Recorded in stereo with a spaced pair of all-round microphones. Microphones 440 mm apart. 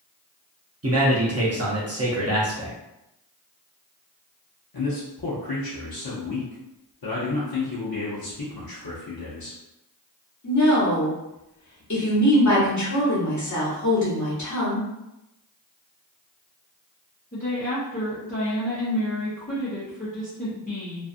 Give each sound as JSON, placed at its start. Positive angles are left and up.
{"t": 0.8, "sound": "a man speaking", "side_deg": -35, "distance_m": 0.6}
{"t": 4.7, "sound": "a man speaking", "side_deg": 55, "distance_m": 0.6}
{"t": 10.4, "sound": "a woman speaking", "side_deg": 40, "distance_m": 1.0}
{"t": 17.3, "sound": "a woman speaking", "side_deg": 20, "distance_m": 0.7}